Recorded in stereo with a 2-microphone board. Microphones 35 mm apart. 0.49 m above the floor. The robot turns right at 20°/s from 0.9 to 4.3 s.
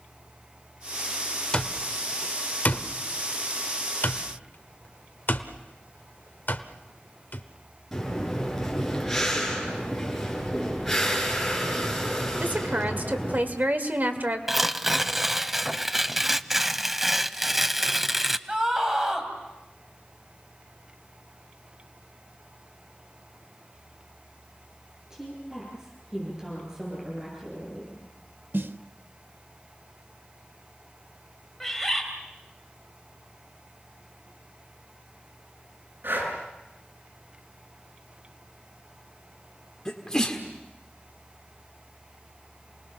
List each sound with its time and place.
1.5 s an alarm clock: 30° left (ahead or behind), 1.0 m; by 7.5 s 60° left (ahead or behind), 1.0 m
7.9 s breathing: 10° left (ahead or behind), 7.5 m
12.4 s a woman speaking: 55° right (ahead or behind), 2.0 m
14.5 s tearing paper: 10° right (ahead or behind), 0.5 m
18.5 s a scream: 15° right (ahead or behind), 2.5 m
25.1 s a woman speaking: 15° right (ahead or behind), 8.5 m
28.5 s a snare drum: 80° right, 0.5 m
31.6 s a bird: 5° left (ahead or behind), 3 m
36.0 s breathing: 80° right, 5.5 m
39.9 s a sneeze: 20° left (ahead or behind), 1.6 m